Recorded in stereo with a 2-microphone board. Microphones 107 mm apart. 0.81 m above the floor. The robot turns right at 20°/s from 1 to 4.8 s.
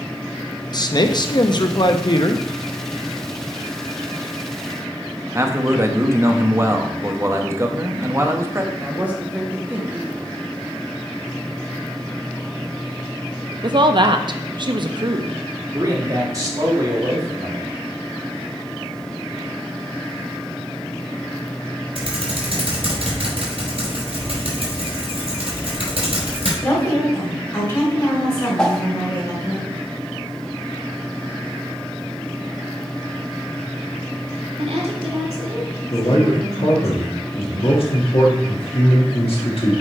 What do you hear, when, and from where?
0.7 s a man speaking: 40° left (ahead or behind), 0.6 m; by 2.5 s 45° left (ahead or behind), 0.6 m
5.3 s a man speaking: 25° right (ahead or behind), 0.8 m
8.7 s a man speaking: 15° right (ahead or behind), 1.0 m
13.6 s a woman speaking: 45° right (ahead or behind), 0.6 m
15.7 s a man speaking: 35° right (ahead or behind), 1.6 m
21.9 s typing on a keyboard: 60° right (ahead or behind), 4 m
26.6 s a woman speaking: 35° left (ahead or behind), 2.5 m
28.6 s a whoosh: 5° left (ahead or behind), 0.8 m
34.6 s a woman speaking: 75° right (ahead or behind), 1.9 m
35.9 s a man speaking: 60° left (ahead or behind), 1.7 m